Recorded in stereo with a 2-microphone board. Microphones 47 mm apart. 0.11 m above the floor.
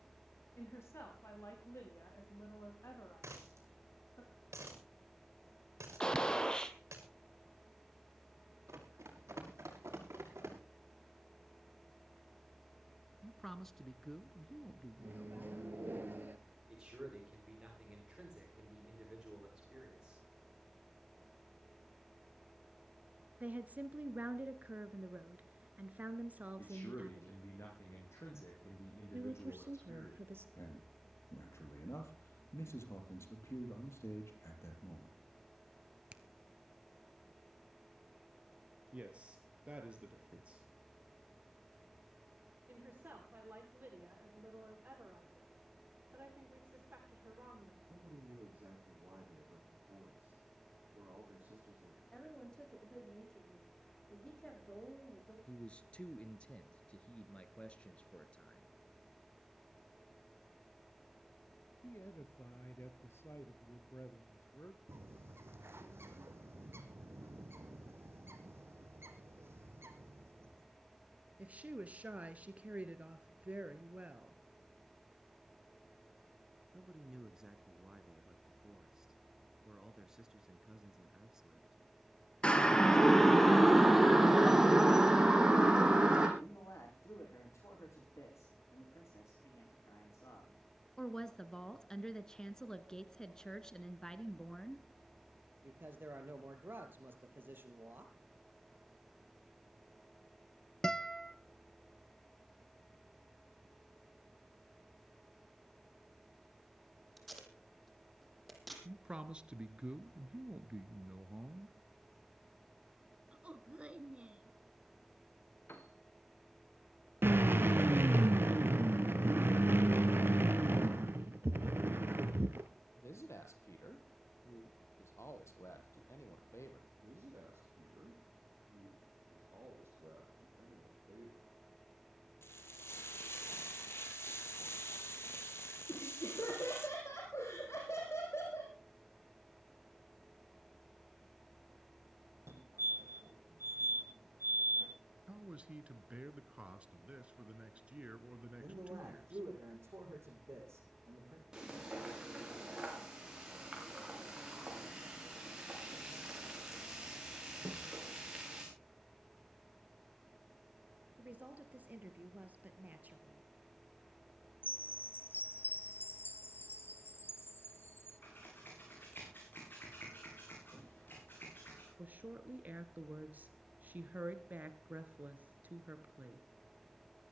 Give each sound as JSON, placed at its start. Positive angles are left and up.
{"t": 0.6, "sound": "a woman speaking", "side_deg": 65, "distance_m": 6.5}
{"t": 3.2, "sound": "a dropped coin", "side_deg": -80, "distance_m": 6.5}
{"t": 6.0, "sound": "a gunshot", "side_deg": 15, "distance_m": 1.4}
{"t": 8.7, "sound": "running footsteps", "side_deg": -75, "distance_m": 6.5}
{"t": 13.2, "sound": "a man speaking", "side_deg": 5, "distance_m": 1.1}
{"t": 15.0, "sound": "a microwave", "side_deg": -45, "distance_m": 1.6}
{"t": 16.7, "sound": "a man speaking", "side_deg": -15, "distance_m": 10.0}
{"t": 23.4, "sound": "a woman speaking", "side_deg": -35, "distance_m": 1.5}
{"t": 26.6, "sound": "a man speaking", "side_deg": 70, "distance_m": 5.5}
{"t": 29.1, "sound": "a woman speaking", "side_deg": -55, "distance_m": 2.5}
{"t": 30.6, "sound": "a man speaking", "side_deg": 65, "distance_m": 4.0}
{"t": 36.1, "sound": "a finger snap", "side_deg": -25, "distance_m": 1.4}
{"t": 38.9, "sound": "a man speaking", "side_deg": -25, "distance_m": 2.0}
{"t": 42.7, "sound": "a woman speaking", "side_deg": -40, "distance_m": 9.5}
{"t": 47.9, "sound": "a man speaking", "side_deg": -40, "distance_m": 8.5}
{"t": 52.1, "sound": "a woman speaking", "side_deg": 15, "distance_m": 7.0}
{"t": 55.5, "sound": "a man speaking", "side_deg": 25, "distance_m": 1.5}
{"t": 61.8, "sound": "a man speaking", "side_deg": 55, "distance_m": 1.9}
{"t": 64.9, "sound": "a bird", "side_deg": -55, "distance_m": 1.9}
{"t": 71.4, "sound": "a woman speaking", "side_deg": -30, "distance_m": 1.9}
{"t": 76.7, "sound": "a man speaking", "side_deg": -15, "distance_m": 1.3}
{"t": 82.4, "sound": "a siren", "side_deg": 20, "distance_m": 2.0}
{"t": 86.4, "sound": "a man speaking", "side_deg": 80, "distance_m": 9.0}
{"t": 91.0, "sound": "a woman speaking", "side_deg": 10, "distance_m": 1.1}
{"t": 95.6, "sound": "a man speaking", "side_deg": -45, "distance_m": 3.5}
{"t": 100.8, "sound": "a guitar", "side_deg": 10, "distance_m": 0.6}
{"t": 107.2, "sound": "tape being pulled", "side_deg": 0, "distance_m": 4.5}
{"t": 108.8, "sound": "a man speaking", "side_deg": -25, "distance_m": 1.3}
{"t": 113.3, "sound": "a woman speaking", "side_deg": -25, "distance_m": 1.2}
{"t": 115.7, "sound": "a piano", "side_deg": 50, "distance_m": 3.5}
{"t": 117.2, "sound": "a drill", "side_deg": -50, "distance_m": 1.6}
{"t": 123.0, "sound": "a man speaking", "side_deg": 70, "distance_m": 3.5}
{"t": 127.0, "sound": "a man speaking", "side_deg": -55, "distance_m": 5.0}
{"t": 132.4, "sound": "frying", "side_deg": 60, "distance_m": 3.5}
{"t": 135.9, "sound": "laughter", "side_deg": 70, "distance_m": 4.5}
{"t": 142.5, "sound": "a fire alarm", "side_deg": -60, "distance_m": 6.5}
{"t": 145.3, "sound": "a man speaking", "side_deg": -25, "distance_m": 1.1}
{"t": 148.6, "sound": "a man speaking", "side_deg": -60, "distance_m": 7.0}
{"t": 151.5, "sound": "frying", "side_deg": -15, "distance_m": 8.5}
{"t": 157.7, "sound": "a snare drum", "side_deg": -40, "distance_m": 3.5}
{"t": 161.2, "sound": "a woman speaking", "side_deg": -40, "distance_m": 2.5}
{"t": 164.6, "sound": "a chime", "side_deg": 45, "distance_m": 1.0}
{"t": 168.2, "sound": "scissors", "side_deg": 45, "distance_m": 10.0}
{"t": 172.0, "sound": "a woman speaking", "side_deg": -40, "distance_m": 2.0}